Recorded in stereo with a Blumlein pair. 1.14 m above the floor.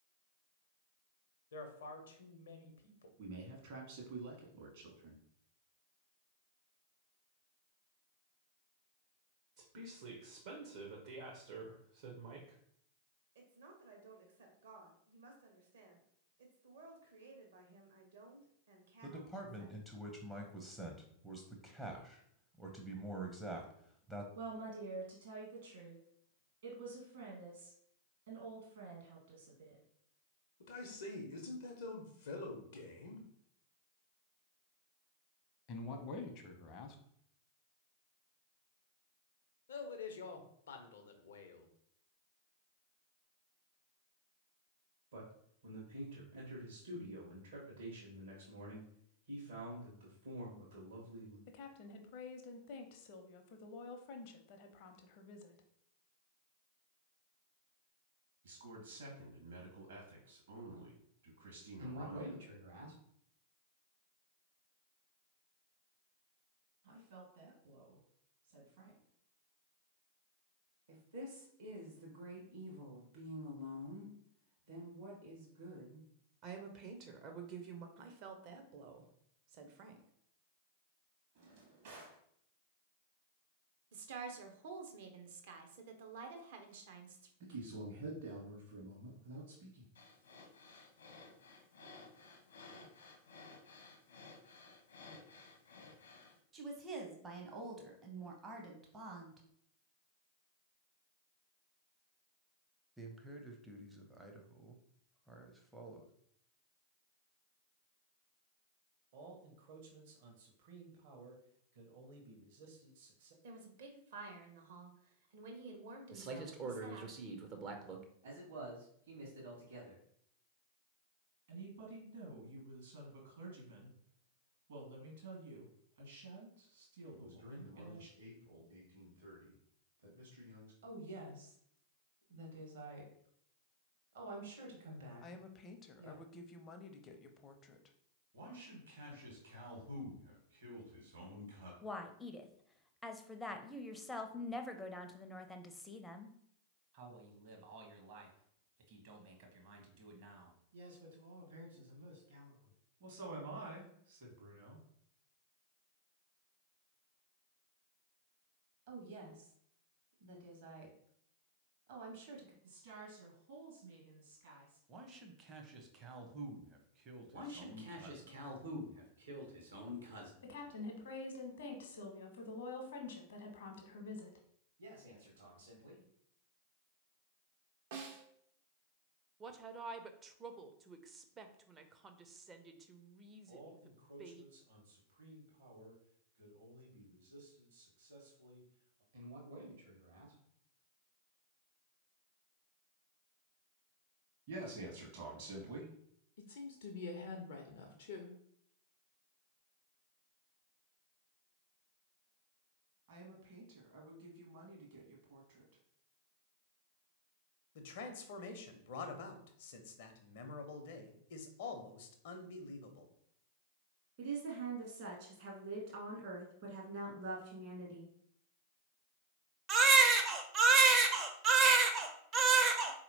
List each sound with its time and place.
1.5 s a man speaking: 65° left, 0.7 m
3.2 s a man speaking: 50° right, 1.3 m
9.6 s a woman speaking: 55° right, 0.8 m
13.3 s a woman speaking: 65° right, 1.1 m
19.0 s a man speaking: 10° right, 0.6 m
24.4 s a woman speaking: 60° right, 1.6 m
30.6 s a man speaking: 65° left, 0.6 m
35.7 s a man speaking: 40° left, 0.7 m
39.7 s a man speaking: 65° left, 0.6 m
45.1 s a man speaking: 65° right, 1.2 m
51.5 s a woman speaking: 45° left, 0.6 m
58.4 s a man speaking: 70° right, 1.6 m
61.8 s a man speaking: 65° right, 1.3 m
66.8 s a woman speaking: 65° right, 1.6 m
70.9 s a woman speaking: 65° right, 1.0 m
76.4 s a woman speaking: 40° right, 0.6 m
78.0 s a woman speaking: 45° right, 0.6 m
81.3 s a drawer: 55° right, 1.2 m
83.9 s a woman speaking: 55° right, 0.6 m
87.4 s a man speaking: 50° right, 1.3 m
90.0 s breathing: 70° left, 1.0 m
96.5 s a woman speaking: 20° right, 0.7 m
103.0 s a man speaking: 5° right, 0.6 m
109.1 s a man speaking: 50° right, 0.9 m
113.4 s a woman speaking: 60° right, 0.9 m
116.1 s a man speaking: 35° right, 0.5 m
118.2 s a man speaking: 60° right, 1.3 m
121.5 s a woman speaking: 60° right, 1.6 m
127.1 s a man speaking: 65° right, 1.3 m
130.8 s a woman speaking: 65° right, 1.4 m
135.2 s a woman speaking: 25° left, 0.6 m
138.3 s a man speaking: 65° right, 1.4 m
141.8 s a woman speaking: 10° left, 0.5 m
146.9 s a man speaking: 50° right, 1.0 m
150.7 s a man speaking: 70° right, 1.6 m
153.0 s a man speaking: 55° right, 1.3 m
158.9 s a woman speaking: 60° right, 1.2 m
162.6 s a woman speaking: 60° right, 1.7 m
164.9 s a man speaking: 30° right, 0.7 m
167.3 s a man speaking: 70° right, 0.9 m
170.4 s a woman speaking: 60° left, 0.9 m
174.8 s a man speaking: 65° right, 1.3 m
177.9 s a snare drum: 55° right, 0.6 m
179.4 s a woman speaking: 20° right, 0.5 m
183.5 s a man speaking: 65° right, 1.4 m
189.1 s a man speaking: 65° right, 1.3 m
194.5 s a man speaking: 50° right, 1.1 m
196.4 s a woman speaking: 55° left, 0.5 m
203.1 s a woman speaking: 50° right, 1.2 m
207.8 s a man speaking: 55° left, 0.7 m
214.2 s a woman speaking: 50° right, 1.2 m
219.7 s a baby crying: 30° right, 0.6 m